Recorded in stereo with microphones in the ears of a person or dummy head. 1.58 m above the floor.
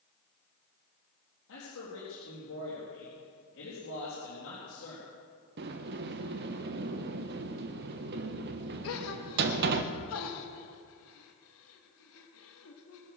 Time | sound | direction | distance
1.5 | a man speaking | 75° left (ahead or behind) | 3.5 m
5.6 | a sliding door | 55° right (ahead or behind) | 1.0 m
8.8 | a gasp | 75° left (ahead or behind) | 1.8 m